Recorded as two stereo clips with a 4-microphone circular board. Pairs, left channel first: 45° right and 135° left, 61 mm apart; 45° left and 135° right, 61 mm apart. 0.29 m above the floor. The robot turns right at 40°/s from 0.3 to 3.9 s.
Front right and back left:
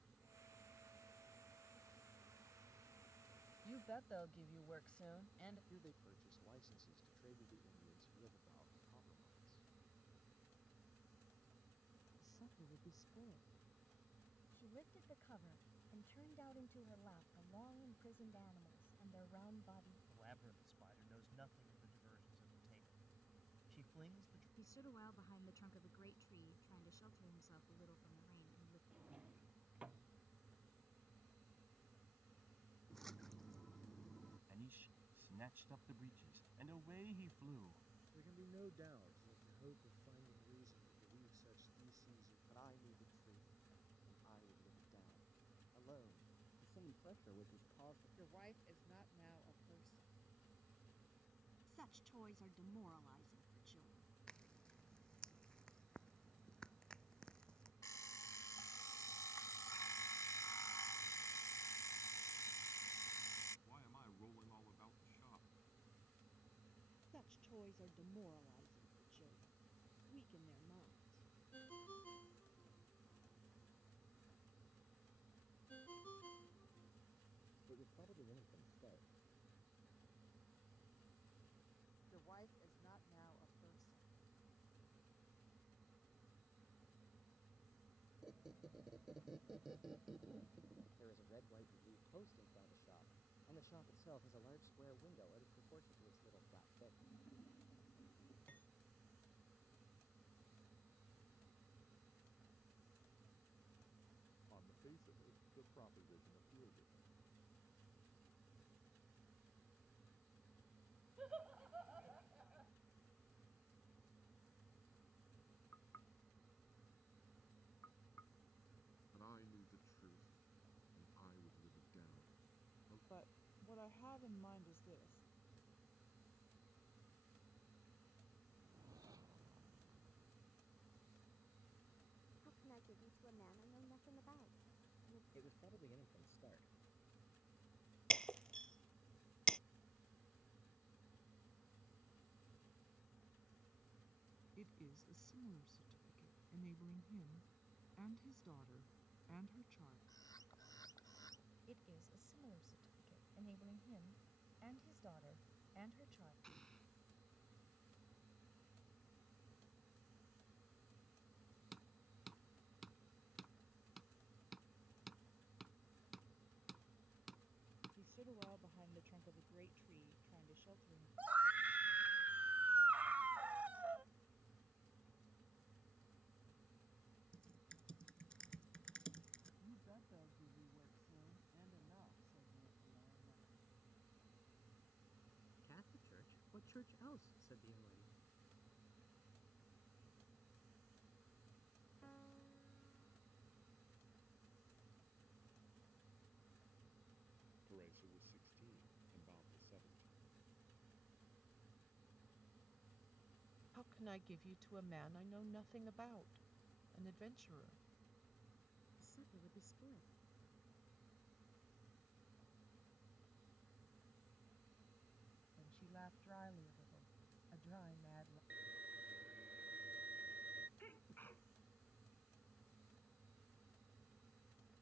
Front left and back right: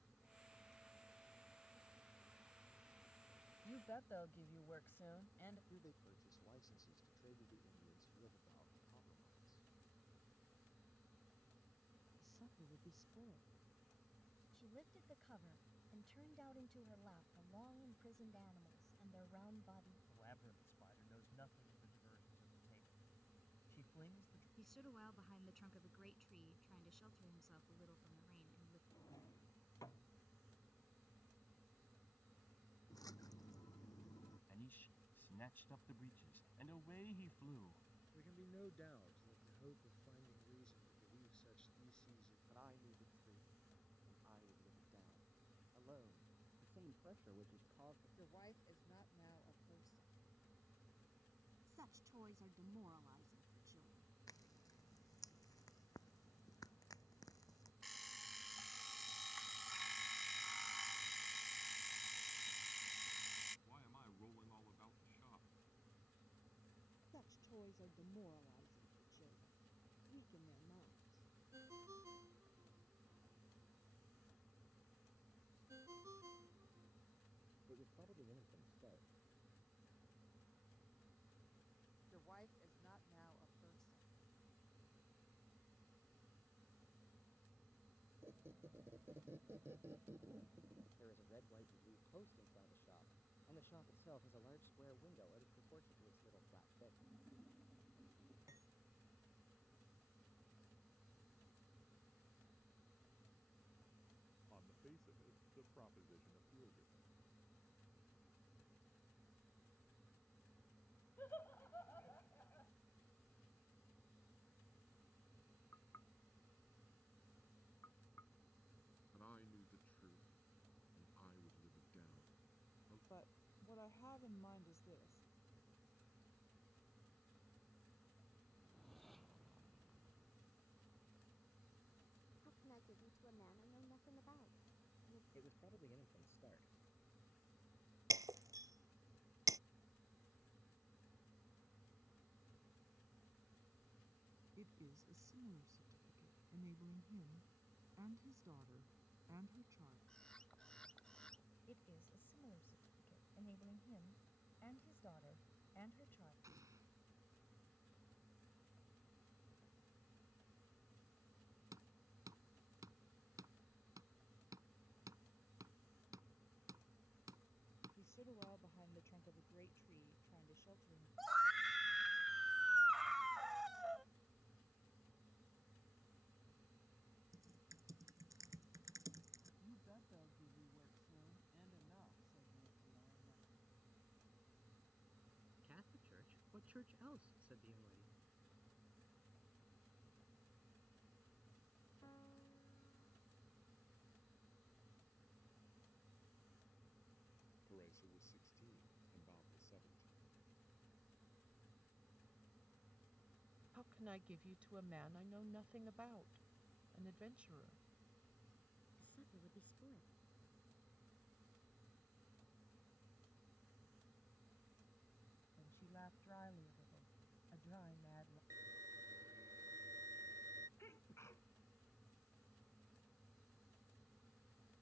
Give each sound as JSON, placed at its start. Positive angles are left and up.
{"t": 3.6, "sound": "a woman speaking", "azimuth_deg": 5}
{"t": 5.7, "sound": "a man speaking", "azimuth_deg": 35}
{"t": 12.2, "sound": "a woman speaking", "azimuth_deg": -45}
{"t": 14.5, "sound": "a woman speaking", "azimuth_deg": -35}
{"t": 20.1, "sound": "a man speaking", "azimuth_deg": 50}
{"t": 24.6, "sound": "a woman speaking", "azimuth_deg": -40}
{"t": 28.9, "sound": "a drawer", "azimuth_deg": 65}
{"t": 32.9, "sound": "a splash", "azimuth_deg": 40}
{"t": 34.5, "sound": "a man speaking", "azimuth_deg": 95}
{"t": 38.1, "sound": "a man speaking", "azimuth_deg": 120}
{"t": 42.5, "sound": "a man speaking", "azimuth_deg": -75}
{"t": 46.6, "sound": "a man speaking", "azimuth_deg": -75}
{"t": 48.2, "sound": "a woman speaking", "azimuth_deg": 40}
{"t": 51.7, "sound": "a woman speaking", "azimuth_deg": -125}
{"t": 54.3, "sound": "tearing paper", "azimuth_deg": 30}
{"t": 57.8, "sound": "an alarm clock", "azimuth_deg": -45}
{"t": 63.7, "sound": "a man speaking", "azimuth_deg": -5}
{"t": 67.1, "sound": "a woman speaking", "azimuth_deg": 35}
{"t": 71.5, "sound": "a ringtone", "azimuth_deg": -105}
{"t": 77.7, "sound": "a man speaking", "azimuth_deg": -65}
{"t": 82.1, "sound": "a woman speaking", "azimuth_deg": -35}
{"t": 88.2, "sound": "a squeak", "azimuth_deg": -150}
{"t": 91.0, "sound": "a man speaking", "azimuth_deg": -10}
{"t": 97.0, "sound": "a splash", "azimuth_deg": -40}
{"t": 98.5, "sound": "cutlery clinking", "azimuth_deg": -105}
{"t": 104.5, "sound": "a man speaking", "azimuth_deg": -40}
{"t": 111.2, "sound": "laughter", "azimuth_deg": 70}
{"t": 115.7, "sound": "knocking", "azimuth_deg": 0}
{"t": 119.1, "sound": "a man speaking", "azimuth_deg": -20}
{"t": 123.1, "sound": "a woman speaking", "azimuth_deg": 5}
{"t": 128.5, "sound": "a whoosh", "azimuth_deg": 130}
{"t": 132.4, "sound": "a woman speaking", "azimuth_deg": 10}
{"t": 135.3, "sound": "a man speaking", "azimuth_deg": 0}
{"t": 138.1, "sound": "breaking glass", "azimuth_deg": -120}
{"t": 144.6, "sound": "a woman speaking", "azimuth_deg": -125}
{"t": 150.1, "sound": "a bird", "azimuth_deg": -35}
{"t": 151.7, "sound": "a woman speaking", "azimuth_deg": 60}
{"t": 156.4, "sound": "an explosion", "azimuth_deg": -120}
{"t": 161.7, "sound": "hammering", "azimuth_deg": -130}
{"t": 168.0, "sound": "a woman speaking", "azimuth_deg": 85}
{"t": 171.2, "sound": "a scream", "azimuth_deg": 145}
{"t": 177.3, "sound": "typing on a keyboard", "azimuth_deg": -115}
{"t": 179.6, "sound": "a woman speaking", "azimuth_deg": 145}
{"t": 185.6, "sound": "a man speaking", "azimuth_deg": -70}
{"t": 192.0, "sound": "a piano", "azimuth_deg": 30}
{"t": 197.7, "sound": "a man speaking", "azimuth_deg": 85}
{"t": 203.7, "sound": "a woman speaking", "azimuth_deg": -125}
{"t": 209.0, "sound": "a woman speaking", "azimuth_deg": -20}
{"t": 215.6, "sound": "a woman speaking", "azimuth_deg": 20}
{"t": 218.5, "sound": "a violin", "azimuth_deg": -160}
{"t": 220.8, "sound": "a sneeze", "azimuth_deg": 10}